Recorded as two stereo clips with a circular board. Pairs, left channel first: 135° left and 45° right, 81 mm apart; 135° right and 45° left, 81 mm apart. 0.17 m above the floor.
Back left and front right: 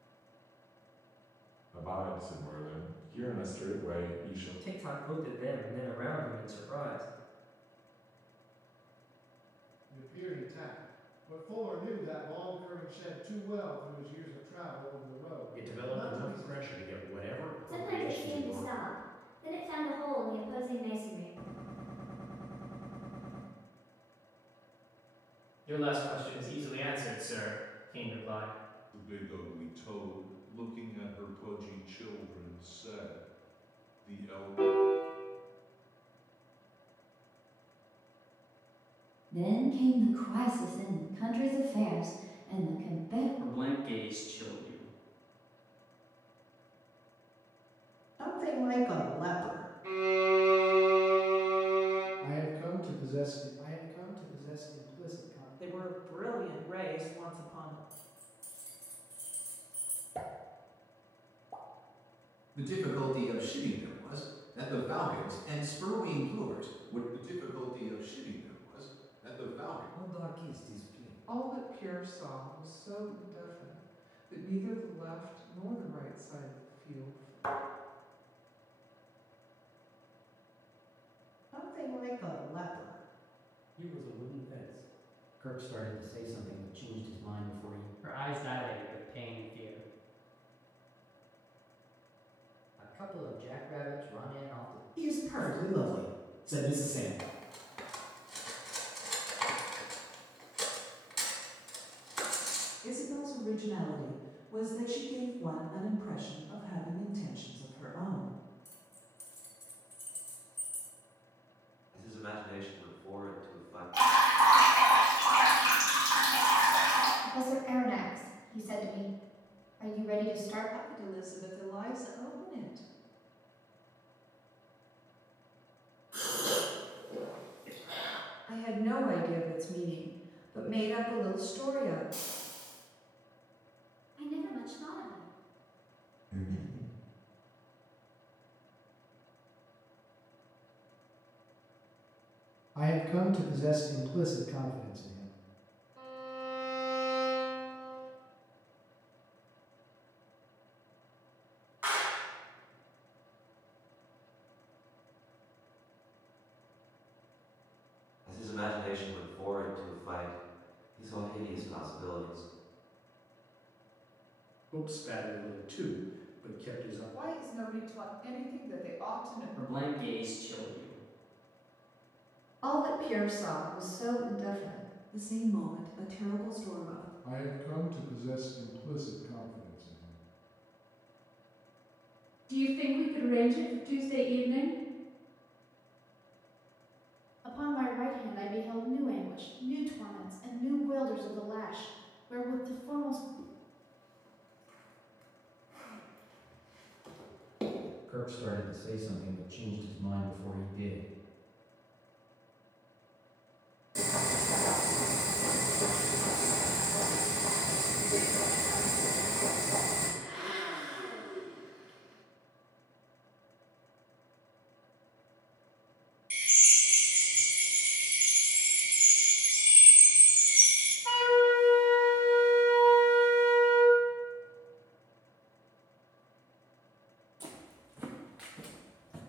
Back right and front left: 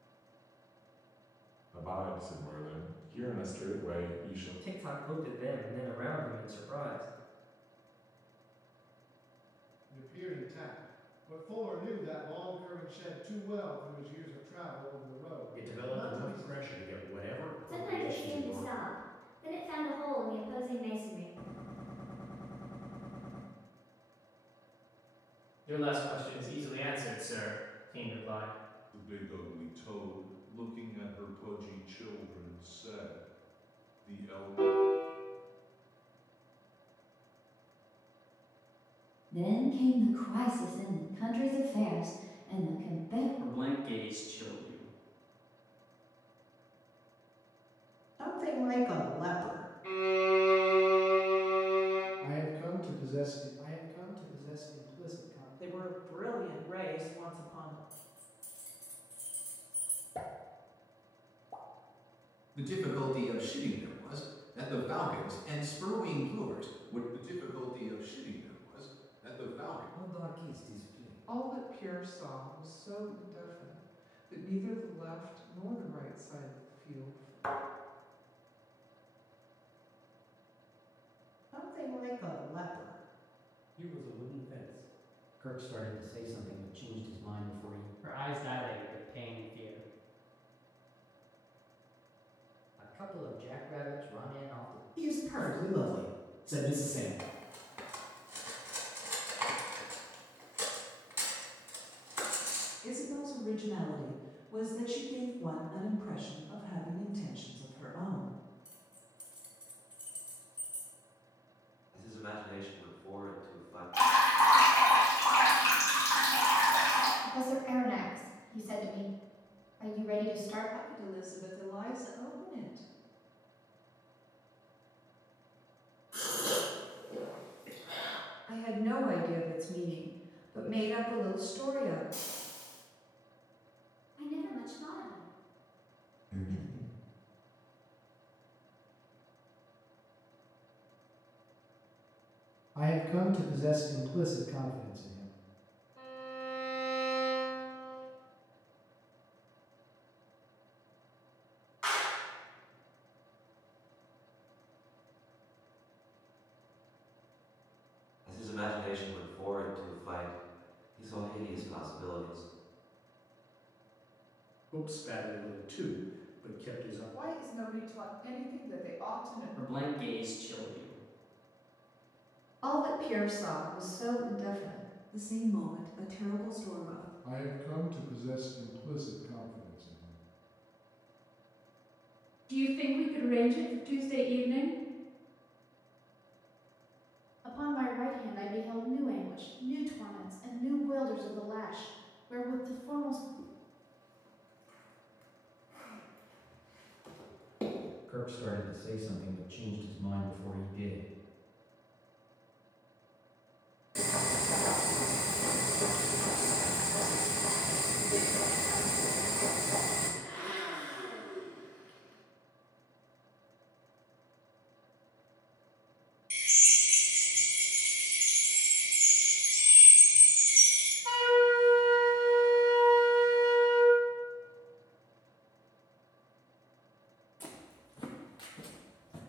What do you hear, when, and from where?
1.7 s a man speaking: 120° left, 1.1 m; by 4.5 s 60° right, 1.5 m
4.6 s a man speaking: 65° left, 1.3 m
9.9 s a man speaking: 35° right, 1.3 m
15.5 s a man speaking: 110° right, 1.3 m
17.7 s a woman speaking: 65° right, 1.5 m
21.4 s a gunshot: 145° right, 2.0 m
25.7 s a man speaking: 155° right, 1.9 m
28.9 s a man speaking: 160° right, 1.2 m
34.6 s a piano: 160° right, 0.8 m
39.3 s a woman speaking: 125° right, 1.8 m
43.4 s a man speaking: 160° right, 1.6 m
48.2 s a woman speaking: 125° left, 1.0 m
49.8 s a violin: 80° right, 0.8 m
52.2 s a man speaking: 60° right, 1.1 m
53.6 s a man speaking: 155° left, 1.1 m
55.6 s a woman speaking: 125° right, 1.4 m
57.9 s keys jangling: 95° right, 1.7 m
60.1 s a pop: 125° right, 0.8 m
62.5 s a man speaking: 45° right, 1.4 m
67.1 s a man speaking: 90° right, 1.9 m
70.0 s a man speaking: 30° left, 1.1 m
71.3 s a woman speaking: 65° right, 1.1 m
77.4 s a thud: 150° left, 0.9 m
81.5 s a woman speaking: 75° left, 1.2 m
83.8 s a man speaking: 80° right, 1.9 m
85.4 s a man speaking: 10° right, 1.0 m
88.0 s a man speaking: 90° left, 1.2 m
92.8 s a man speaking: 105° left, 1.1 m
95.0 s a man speaking: 100° right, 1.4 m
97.2 s cutlery clinking: 50° left, 0.6 m
102.8 s a woman speaking: 160° left, 1.3 m
108.7 s keys jangling: 115° left, 0.7 m
111.9 s a man speaking: 145° right, 1.8 m
113.9 s dripping: 85° right, 1.7 m
117.2 s a woman speaking: 175° left, 1.4 m
120.7 s a woman speaking: 130° right, 1.0 m
126.1 s a gasp: 100° right, 2.0 m
128.5 s a woman speaking: 95° left, 1.0 m
132.1 s frying: 140° right, 1.2 m
134.2 s a woman speaking: 125° right, 1.7 m
136.3 s breathing: 40° right, 0.8 m
142.8 s a man speaking: 60° left, 1.1 m
146.0 s a violin: 130° right, 1.9 m
151.8 s a clap: 70° right, 0.8 m
158.3 s a man speaking: 155° left, 1.4 m
164.7 s a man speaking: 105° right, 1.1 m
167.1 s a woman speaking: 140° right, 2.0 m
169.6 s a man speaking: 45° right, 1.3 m
172.6 s a woman speaking: 155° left, 1.3 m
175.1 s a woman speaking: 100° right, 1.8 m
177.2 s a man speaking: 90° left, 1.4 m
182.5 s a woman speaking: 60° right, 1.4 m
187.4 s a woman speaking: 165° right, 1.4 m
193.4 s a zipper: 115° right, 0.8 m
198.1 s a man speaking: 80° right, 1.9 m
203.9 s boiling: 40° right, 1.2 m
210.2 s a blender: 115° right, 0.7 m
216.3 s a drill: 5° left, 0.7 m
221.1 s a flute: 80° left, 0.8 m
227.4 s footsteps: 70° right, 0.7 m; by 229.2 s 145° right, 1.3 m